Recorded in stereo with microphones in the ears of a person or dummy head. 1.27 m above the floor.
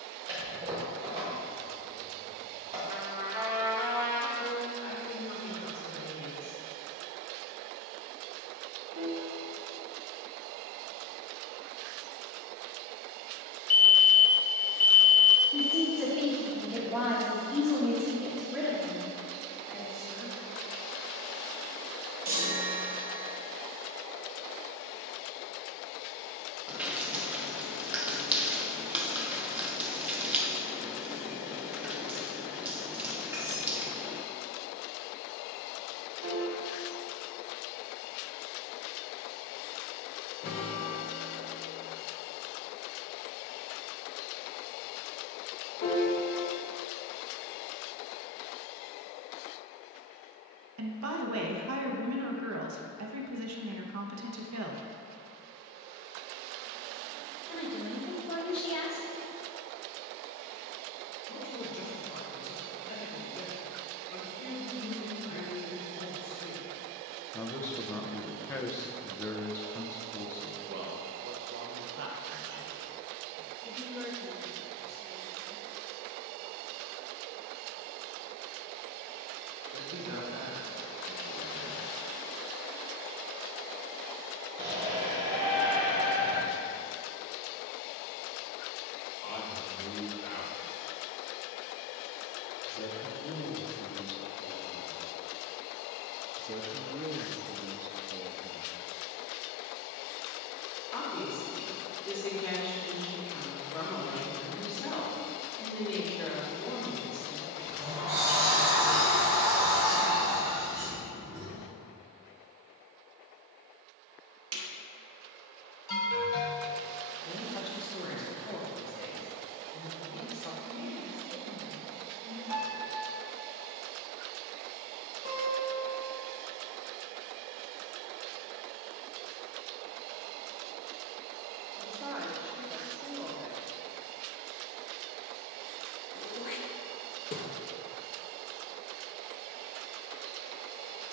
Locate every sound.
0.3 s a toilet flushing: 25° right (ahead or behind), 1.6 m
2.9 s a trumpet: 15° right (ahead or behind), 0.9 m
4.4 s a woman speaking: 60° left (ahead or behind), 1.9 m
8.9 s a piano: 55° right (ahead or behind), 1.1 m
13.7 s a fire alarm: 30° left (ahead or behind), 1.1 m
15.5 s a woman speaking: centre (ahead or behind), 1.9 m
22.2 s a chime: 45° right (ahead or behind), 0.9 m
26.7 s dripping: 10° right (ahead or behind), 0.5 m
33.3 s cutlery clinking: 5° right (ahead or behind), 1.0 m
36.2 s a piano: 55° right (ahead or behind), 1.7 m
40.4 s a guitar: 40° left (ahead or behind), 1.1 m
45.8 s a piano: 65° left (ahead or behind), 1.5 m
50.8 s a woman speaking: 75° right (ahead or behind), 0.7 m
57.5 s a woman speaking: 35° left (ahead or behind), 1.3 m
61.3 s a man speaking: 40° left (ahead or behind), 1.8 m
67.3 s a man speaking: 15° left (ahead or behind), 0.6 m
70.7 s a man speaking: 55° right (ahead or behind), 0.7 m
73.6 s a woman speaking: 10° right (ahead or behind), 1.4 m
79.7 s a man speaking: 70° right (ahead or behind), 1.4 m
84.6 s a shout: 40° right (ahead or behind), 2.0 m
89.2 s a man speaking: 45° left (ahead or behind), 2 m
92.7 s a man speaking: 75° left (ahead or behind), 1.5 m
96.4 s a man speaking: 40° right (ahead or behind), 0.5 m
100.9 s a woman speaking: 25° left (ahead or behind), 1.8 m
107.6 s a sliding door: 20° right (ahead or behind), 1.6 m
114.5 s a snare drum: 70° right (ahead or behind), 1.0 m
115.9 s an alarm: 15° left (ahead or behind), 1.6 m
117.2 s a man speaking: 35° left (ahead or behind), 1.3 m
120.6 s a woman speaking: 40° right (ahead or behind), 1.6 m
122.5 s a piano: 5° right (ahead or behind), 2 m
125.2 s a guitar: 50° left (ahead or behind), 2.0 m
131.8 s a woman speaking: 10° right (ahead or behind), 1.0 m
136.2 s throat clearing: 35° left (ahead or behind), 0.7 m